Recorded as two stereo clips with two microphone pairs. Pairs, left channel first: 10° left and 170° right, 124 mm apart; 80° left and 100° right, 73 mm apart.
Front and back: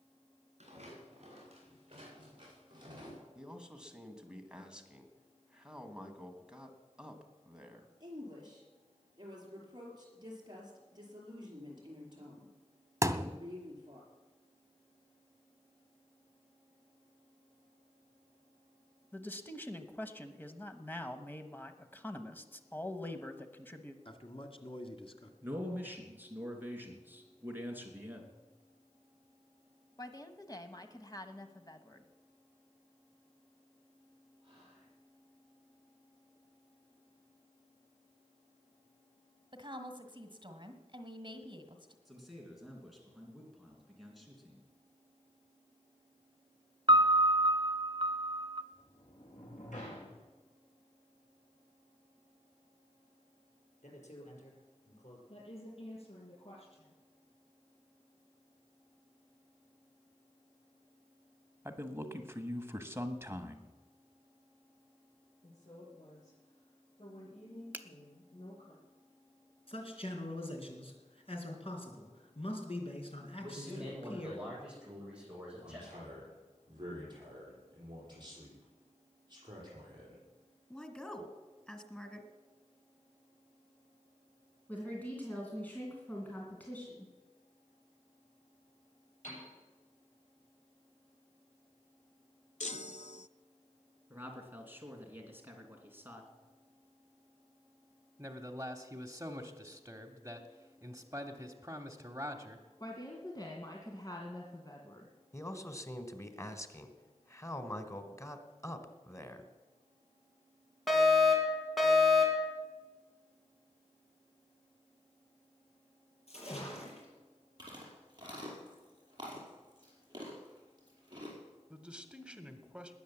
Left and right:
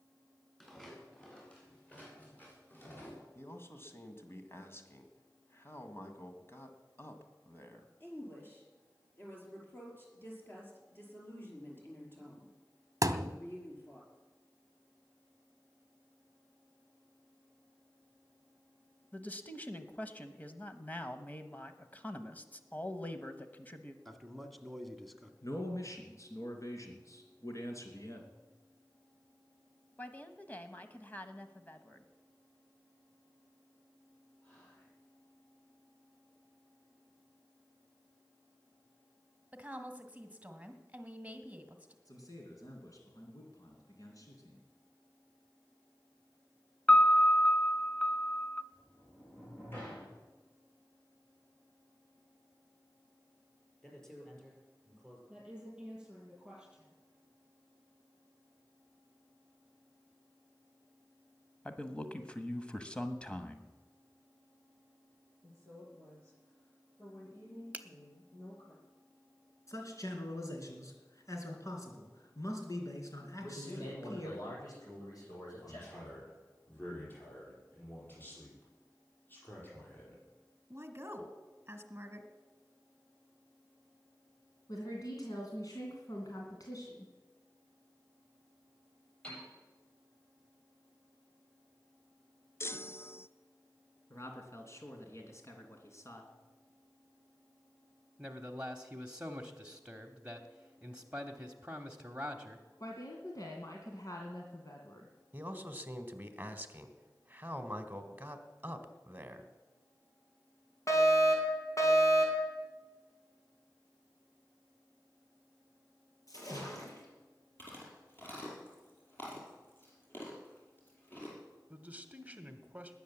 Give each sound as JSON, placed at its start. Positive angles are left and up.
{"t": 0.6, "sound": "footsteps", "azimuth_deg": 160, "distance_m": 7.5}
{"t": 3.4, "sound": "a man speaking", "azimuth_deg": 110, "distance_m": 1.9}
{"t": 8.0, "sound": "a woman speaking", "azimuth_deg": 135, "distance_m": 5.0}
{"t": 13.0, "sound": "a thud", "azimuth_deg": -110, "distance_m": 0.7}
{"t": 19.1, "sound": "a man speaking", "azimuth_deg": 55, "distance_m": 1.1}
{"t": 24.1, "sound": "a man speaking", "azimuth_deg": -10, "distance_m": 1.8}
{"t": 25.4, "sound": "a man speaking", "azimuth_deg": 115, "distance_m": 2.5}
{"t": 30.0, "sound": "a woman speaking", "azimuth_deg": 30, "distance_m": 1.3}
{"t": 34.4, "sound": "whispering", "azimuth_deg": 145, "distance_m": 8.0}
{"t": 39.5, "sound": "a woman speaking", "azimuth_deg": -165, "distance_m": 1.5}
{"t": 42.0, "sound": "a man speaking", "azimuth_deg": 100, "distance_m": 3.0}
{"t": 46.9, "sound": "a piano", "azimuth_deg": 150, "distance_m": 0.7}
{"t": 48.7, "sound": "a sliding door", "azimuth_deg": 15, "distance_m": 6.0}
{"t": 53.8, "sound": "a man speaking", "azimuth_deg": -5, "distance_m": 5.0}
{"t": 55.3, "sound": "a woman speaking", "azimuth_deg": -20, "distance_m": 7.0}
{"t": 61.6, "sound": "a man speaking", "azimuth_deg": 135, "distance_m": 1.2}
{"t": 65.4, "sound": "a woman speaking", "azimuth_deg": 30, "distance_m": 7.5}
{"t": 67.7, "sound": "a finger snap", "azimuth_deg": -120, "distance_m": 0.8}
{"t": 69.7, "sound": "a man speaking", "azimuth_deg": 40, "distance_m": 3.5}
{"t": 73.4, "sound": "a man speaking", "azimuth_deg": 110, "distance_m": 9.5}
{"t": 75.6, "sound": "a man speaking", "azimuth_deg": 140, "distance_m": 8.0}
{"t": 80.7, "sound": "a woman speaking", "azimuth_deg": -65, "distance_m": 1.7}
{"t": 84.7, "sound": "a woman speaking", "azimuth_deg": 85, "distance_m": 2.5}
{"t": 89.2, "sound": "a piano", "azimuth_deg": 5, "distance_m": 8.5}
{"t": 92.6, "sound": "a chime", "azimuth_deg": 25, "distance_m": 0.6}
{"t": 94.1, "sound": "a man speaking", "azimuth_deg": 120, "distance_m": 2.5}
{"t": 98.2, "sound": "a man speaking", "azimuth_deg": -150, "distance_m": 1.0}
{"t": 102.8, "sound": "a woman speaking", "azimuth_deg": 60, "distance_m": 1.8}
{"t": 105.3, "sound": "a man speaking", "azimuth_deg": -45, "distance_m": 1.5}
{"t": 110.9, "sound": "a fire alarm", "azimuth_deg": 100, "distance_m": 3.0}
{"t": 116.3, "sound": "a splash", "azimuth_deg": 40, "distance_m": 5.0}
{"t": 117.6, "sound": "chewing", "azimuth_deg": 140, "distance_m": 5.5}
{"t": 121.7, "sound": "a man speaking", "azimuth_deg": -100, "distance_m": 1.2}